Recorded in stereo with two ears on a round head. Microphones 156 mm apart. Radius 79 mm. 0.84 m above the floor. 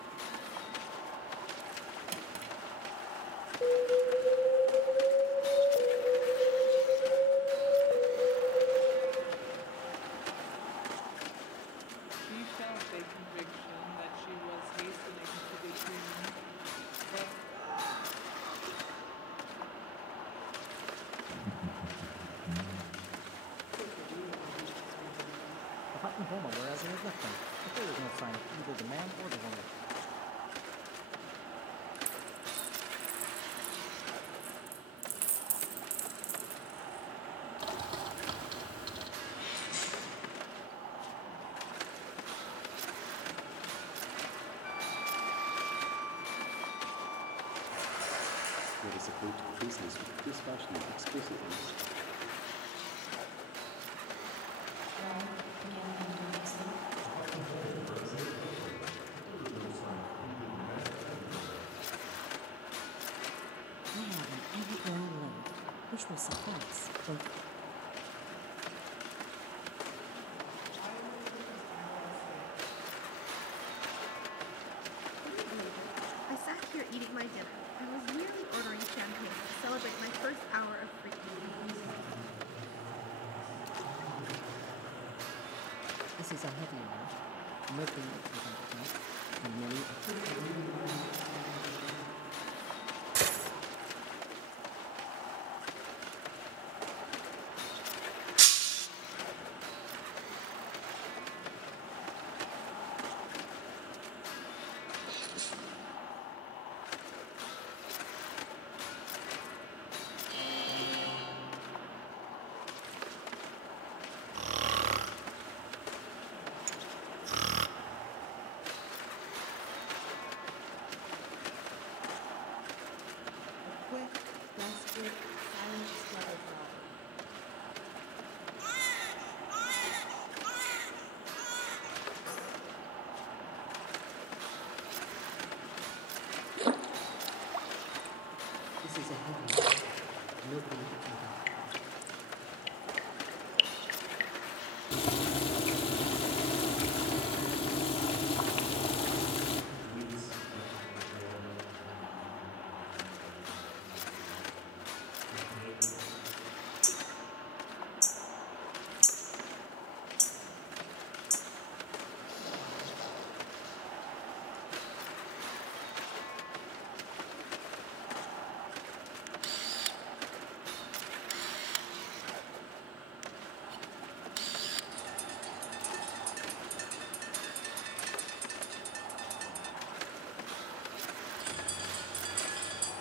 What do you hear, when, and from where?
2.1 s a drawer: 35° right (ahead or behind), 1.5 m
3.6 s an alarm: 15° left (ahead or behind), 3.5 m
12.2 s a woman speaking: 40° left (ahead or behind), 1.2 m
17.5 s laughter: 25° right (ahead or behind), 2.5 m
21.3 s laughter: 5° right (ahead or behind), 0.7 m
23.8 s a woman speaking: 40° left (ahead or behind), 1.9 m
25.9 s a man speaking: 15° right (ahead or behind), 0.8 m
31.9 s a dropped coin: 35° right (ahead or behind), 1.4 m
37.6 s a bird: 25° right (ahead or behind), 1.5 m
39.2 s a sneeze: 50° left (ahead or behind), 6.5 m
44.6 s a flute: 5° right (ahead or behind), 6.5 m
47.5 s crushing: 10° right (ahead or behind), 7.5 m
48.8 s a man speaking: 35° right (ahead or behind), 1.8 m
55.0 s a woman speaking: 35° right (ahead or behind), 4.5 m
57.0 s a man speaking: 60° left (ahead or behind), 5.5 m
63.9 s a woman speaking: 30° right (ahead or behind), 0.8 m
66.3 s a gunshot: 25° left (ahead or behind), 0.8 m
70.8 s a woman speaking: 35° left (ahead or behind), 4.5 m
75.2 s a woman speaking: 65° left (ahead or behind), 1.1 m
81.2 s a man speaking: 75° right (ahead or behind), 5.5 m
86.2 s a man speaking: 15° right (ahead or behind), 0.6 m
90.0 s a woman speaking: 15° right (ahead or behind), 7.5 m
93.2 s a gunshot: 60° right (ahead or behind), 1.0 m
98.4 s breaking glass: 65° right (ahead or behind), 0.5 m
104.9 s a sneeze: 20° right (ahead or behind), 0.7 m
110.3 s a buzzer: 45° right (ahead or behind), 9.5 m
114.3 s snoring: 40° right (ahead or behind), 0.6 m
116.7 s a clink: 75° right (ahead or behind), 0.6 m
123.6 s a woman speaking: 35° right (ahead or behind), 1.2 m
128.6 s a baby crying: 70° right (ahead or behind), 1.3 m
132.2 s keys jangling: 25° left (ahead or behind), 9 m
136.6 s a splash: 30° right (ahead or behind), 0.9 m
138.8 s a man speaking: centre (ahead or behind), 2 m
141.5 s dripping: 40° left (ahead or behind), 0.6 m
144.9 s boiling: 30° left (ahead or behind), 1.4 m
149.7 s a man speaking: 55° right (ahead or behind), 9 m
155.8 s hammering: 5° left (ahead or behind), 1.2 m
162.3 s a zipper: 55° left (ahead or behind), 4 m
169.3 s a camera shutter: 75° right (ahead or behind), 1.1 m
174.9 s a bird: 55° right (ahead or behind), 1.3 m
181.4 s a bird: 30° right (ahead or behind), 4 m